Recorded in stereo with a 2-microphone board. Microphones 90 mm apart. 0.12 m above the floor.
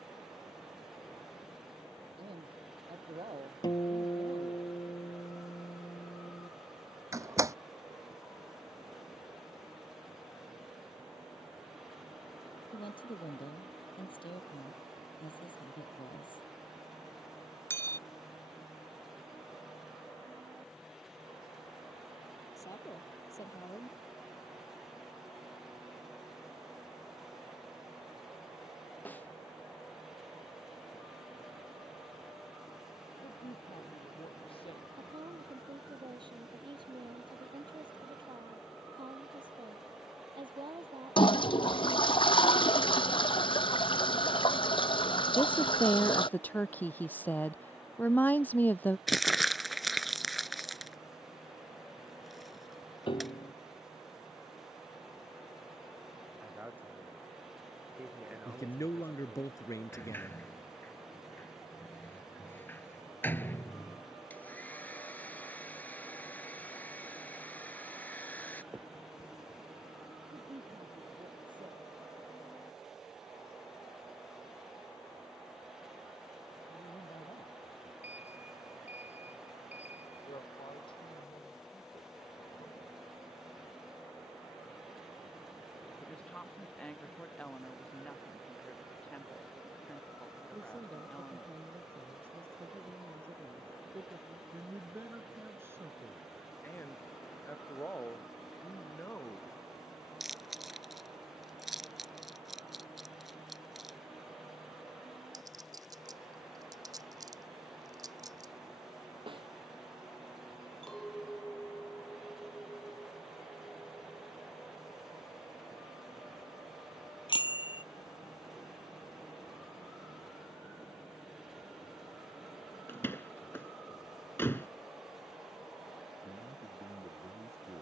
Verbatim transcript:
He went to the window and stared out as his habit was. "Supper," said Howard. Upon the complete devotion of each man to the interest of the tribe upon which he spoke, as well as that of This affair of the turkey, he said, reminds me of the We can no longer both reign together. Thompson's anger toward Eleanor was nothing compared with the temper and principle aroused in Eleanor. Then we'd better have supper. And, after all, who knows?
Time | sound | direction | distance
2.2 | a man speaking | 70° right (ahead or behind) | ?
3.6 | a guitar | 50° left (ahead or behind) | ?
7.1 | a door slam | 35° right (ahead or behind) | ?
12.7 | a woman speaking | 65° left (ahead or behind) | ?
17.7 | a bell | 25° left (ahead or behind) | ?
22.6 | a woman speaking | 35° left (ahead or behind) | ?
29.1 | a snare drum | 20° left (ahead or behind) | ?
33.2 | a woman speaking | 85° left | ?
35.0 | a woman speaking | 60° right (ahead or behind) | ?
41.2 | a toilet flushing | 70° left (ahead or behind) | ?
45.4 | a woman speaking | 20° left (ahead or behind) | ?
49.1 | crumpling | centre (ahead or behind) | ?
53.1 | a piano | 65° left (ahead or behind) | ?
56.4 | a man speaking | 20° right (ahead or behind) | ?
58.5 | a man speaking | 35° left (ahead or behind) | ?
59.9 | a sliding door | 25° left (ahead or behind) | ?
64.3 | a hair dryer | 20° left (ahead or behind) | ?
68.7 | a finger snap | 15° right (ahead or behind) | ?
70.3 | a woman speaking | 55° right (ahead or behind) | ?
76.7 | a man speaking | 50° left (ahead or behind) | ?
78.0 | a sliding door | 20° right (ahead or behind) | ?
80.3 | a man speaking | 70° left (ahead or behind) | ?
86.0 | a woman speaking | 15° left (ahead or behind) | ?
90.5 | a woman speaking | 25° right (ahead or behind) | ?
94.5 | a man speaking | 25° right (ahead or behind) | ?
96.6 | a man speaking | 20° left (ahead or behind) | ?
100.2 | chewing | 5° right (ahead or behind) | ?
105.3 | a clink | 45° right (ahead or behind) | ?
109.3 | a snare drum | 70° right (ahead or behind) | ?
110.8 | a clink | 10° left (ahead or behind) | ?
117.3 | a bicycle bell | 65° left (ahead or behind) | ?
122.9 | a door slam | 25° left (ahead or behind) | ?
126.2 | a man speaking | 30° right (ahead or behind) | ?